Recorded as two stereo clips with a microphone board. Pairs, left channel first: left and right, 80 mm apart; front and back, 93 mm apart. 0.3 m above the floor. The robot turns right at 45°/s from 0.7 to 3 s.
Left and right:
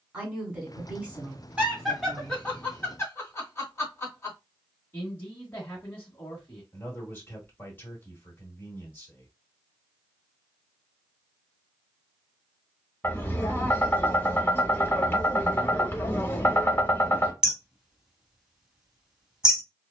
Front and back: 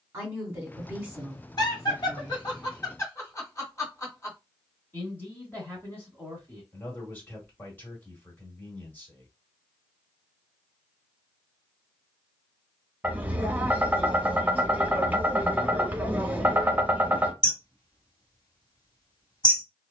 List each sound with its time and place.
0.1 s a woman speaking: 150° right, 1.5 m; by 2.4 s 75° right, 1.5 m
1.6 s laughter: 20° right, 1.4 m; by 4.4 s 45° left, 1.4 m
4.9 s a man speaking: 50° left, 1.0 m
6.7 s a man speaking: 55° left, 1.5 m
13.0 s tapping: 125° left, 0.6 m
17.4 s hammering: 10° right, 1.6 m